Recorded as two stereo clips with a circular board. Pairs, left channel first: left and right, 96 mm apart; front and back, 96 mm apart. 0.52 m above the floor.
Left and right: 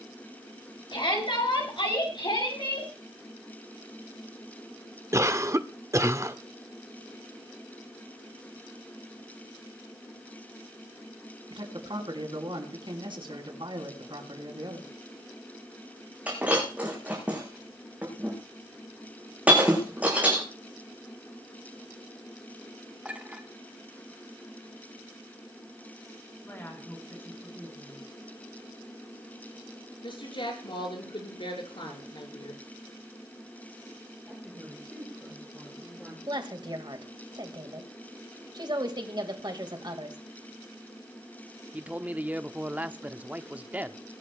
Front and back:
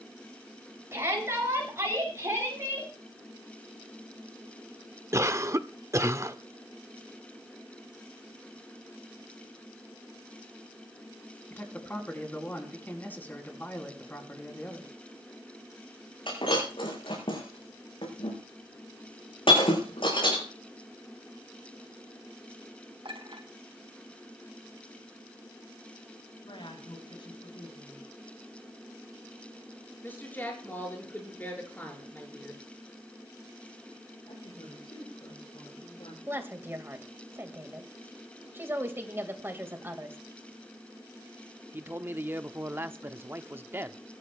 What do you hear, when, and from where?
0.9 s a shout: 115° left, 9 m; by 2.9 s 120° left, 10.5 m
5.1 s a cough: 135° right, 1.0 m
11.5 s a man speaking: 70° right, 4.5 m
16.3 s breaking glass: 15° right, 8.5 m
23.1 s a clink: 165° right, 3.5 m
26.4 s a woman speaking: 25° left, 8 m
30.0 s a woman speaking: 70° left, 7 m
34.3 s a woman speaking: straight ahead, 8 m
36.3 s a woman speaking: 115° right, 2.5 m
41.7 s a man speaking: 145° right, 0.7 m